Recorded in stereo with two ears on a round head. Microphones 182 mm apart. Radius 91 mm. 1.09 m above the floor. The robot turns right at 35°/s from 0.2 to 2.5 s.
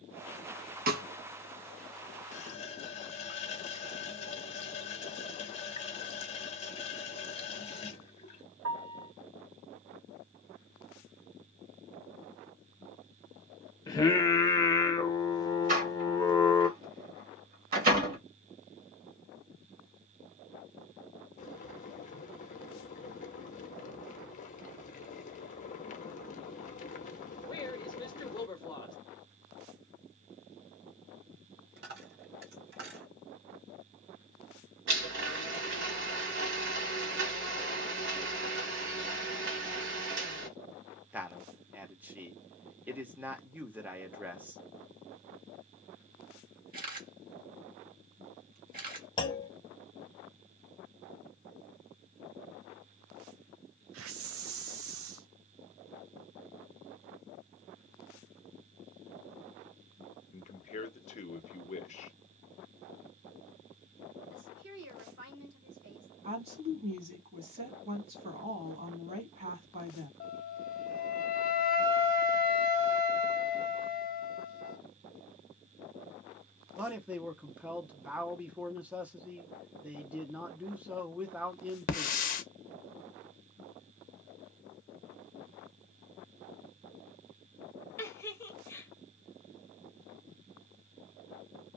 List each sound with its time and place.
0.9 s a snare drum: 45° right (ahead or behind), 0.9 m; by 1.0 s 55° right (ahead or behind), 0.9 m
2.3 s a running tap: 40° left (ahead or behind), 1.0 m; by 8.4 s 30° left (ahead or behind), 1.0 m
8.6 s a piano: 75° right (ahead or behind), 1.5 m
13.9 s singing: 20° left (ahead or behind), 0.8 m
15.7 s a door slam: 45° right (ahead or behind), 1.2 m
21.4 s boiling: 40° left (ahead or behind), 0.7 m
27.5 s a woman speaking: 20° left (ahead or behind), 1.0 m
31.8 s a dropped coin: 55° right (ahead or behind), 1.1 m
34.9 s a blender: 60° right (ahead or behind), 1.6 m
41.1 s a man speaking: 10° right (ahead or behind), 0.8 m
46.7 s a camera shutter: 45° right (ahead or behind), 1.4 m
49.2 s a clunk: 25° left (ahead or behind), 0.9 m
53.9 s a hiss: 70° right (ahead or behind), 0.5 m
60.3 s a man speaking: 35° left (ahead or behind), 0.7 m
64.3 s a woman speaking: 60° right (ahead or behind), 1.8 m
66.2 s a woman speaking: 45° right (ahead or behind), 1.5 m
70.2 s a flute: 45° left (ahead or behind), 0.8 m
76.8 s a man speaking: 5° right (ahead or behind), 0.7 m
81.9 s a hiss: 40° left (ahead or behind), 0.7 m
88.0 s a giggle: 15° left (ahead or behind), 0.8 m